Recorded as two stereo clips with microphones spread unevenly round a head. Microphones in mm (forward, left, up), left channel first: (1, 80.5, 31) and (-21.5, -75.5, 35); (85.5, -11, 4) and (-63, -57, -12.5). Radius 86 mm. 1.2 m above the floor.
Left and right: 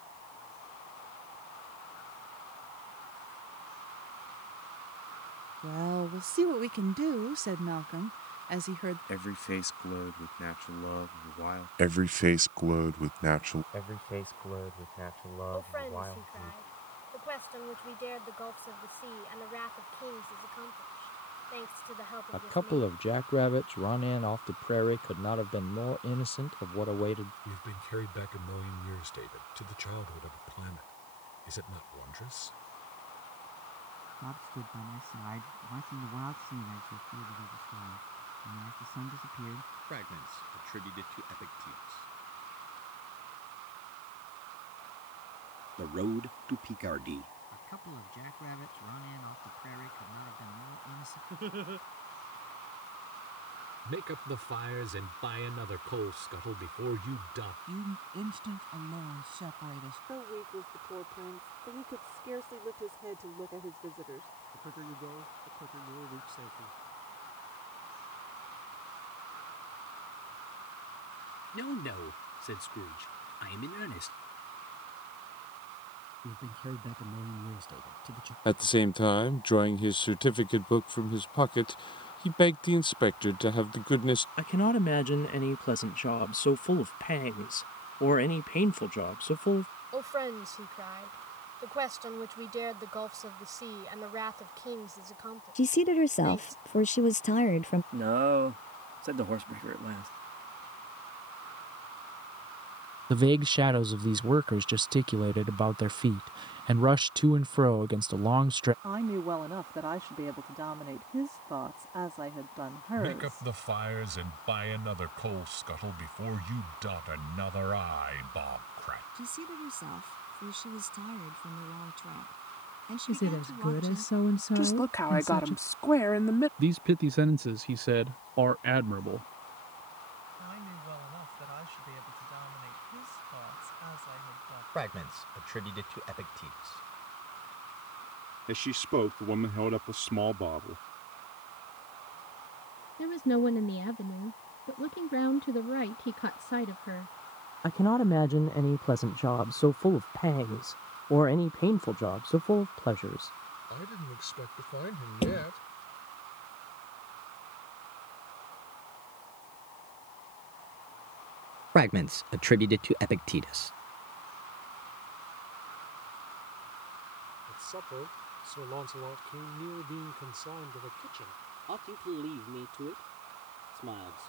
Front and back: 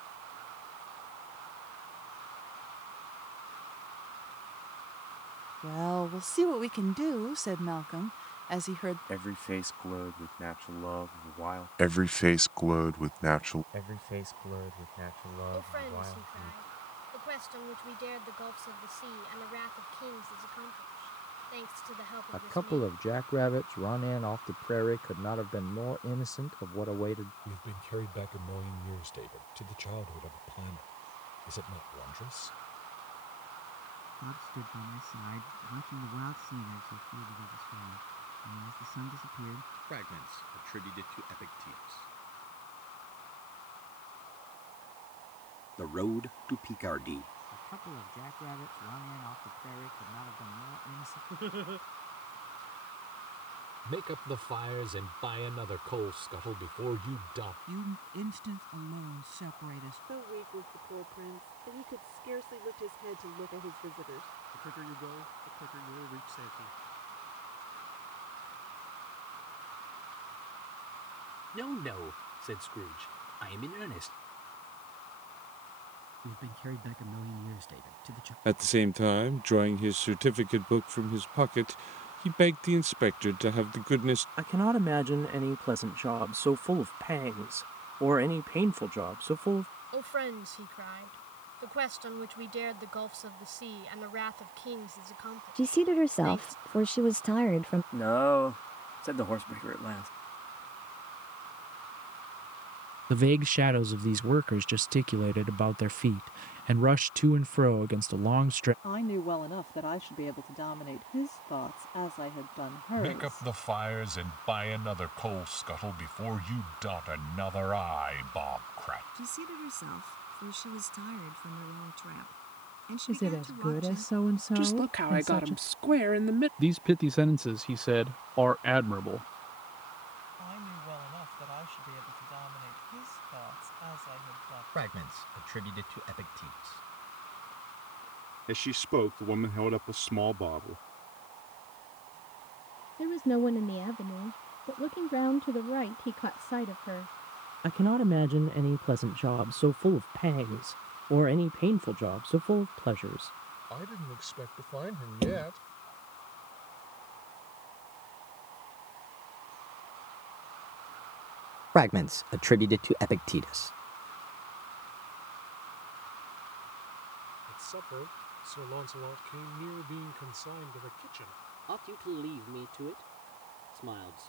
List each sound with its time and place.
5.6 s a woman speaking: 75° right
9.1 s a man speaking: 100° left
11.8 s a man speaking: 70° right
13.7 s a man speaking: 165° left
15.5 s a woman speaking: 160° left
22.3 s a man speaking: 85° left
27.4 s a man speaking: 75° left
34.2 s a man speaking: 175° right
39.9 s a man speaking: 135° right
45.8 s a man speaking: 55° right
47.5 s a man speaking: 95° left
51.3 s laughter: 135° right
53.9 s a man speaking: 105° right
57.7 s a woman speaking: 160° right
60.1 s a woman speaking: 170° right
64.5 s a man speaking: 160° right
71.5 s a man speaking: 105° left
76.2 s a man speaking: 160° right
78.5 s a man speaking: 145° left
84.4 s a woman speaking: 120° left
89.9 s a woman speaking: 165° right
95.5 s a woman speaking: 105° left
97.9 s a man speaking: 60° right
103.1 s a man speaking: 155° right
108.8 s a woman speaking: 25° right
113.0 s a man speaking: 75° right
119.2 s a woman speaking: 155° right
123.1 s a woman speaking: 100° left
124.5 s a woman speaking: 155° left
126.6 s a man speaking: 80° right
130.4 s a woman speaking: 115° right
134.8 s a man speaking: 175° left
138.5 s a man speaking: 135° right
143.0 s a woman speaking: 75° left
147.6 s a woman speaking: 150° left
153.7 s a man speaking: 105° left
155.2 s a thud: 140° left
161.8 s a man speaking: 100° right
167.5 s a man speaking: 160° right
171.7 s a man speaking: 140° right